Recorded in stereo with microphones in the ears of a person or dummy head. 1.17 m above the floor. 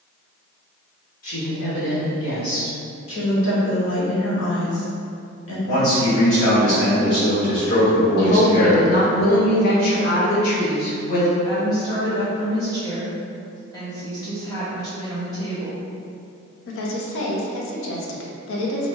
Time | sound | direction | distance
1.2 | a woman speaking | 75° left (ahead or behind) | 1.0 m
3.1 | a woman speaking | 80° left | 1.2 m
5.7 | a man speaking | 40° left (ahead or behind) | 1.0 m
8.2 | a woman speaking | 55° left (ahead or behind) | 0.9 m
11.4 | a woman speaking | 25° left (ahead or behind) | 1.2 m
16.7 | a woman speaking | 80° left | 0.6 m